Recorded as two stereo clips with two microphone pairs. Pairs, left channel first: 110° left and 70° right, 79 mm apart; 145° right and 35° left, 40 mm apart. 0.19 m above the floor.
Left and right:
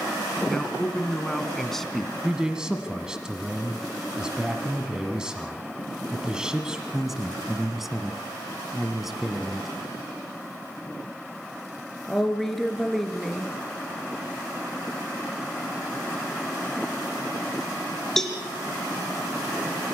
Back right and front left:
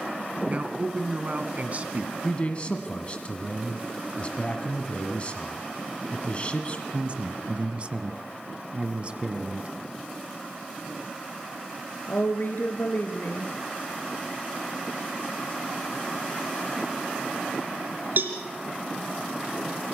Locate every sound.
0.5 s a man speaking: 25° left, 1.9 m
2.2 s a man speaking: 145° right, 1.2 m
6.9 s a man speaking: 15° left, 1.2 m
12.1 s a woman speaking: 165° right, 2 m
18.2 s a cowbell: 25° left, 2.5 m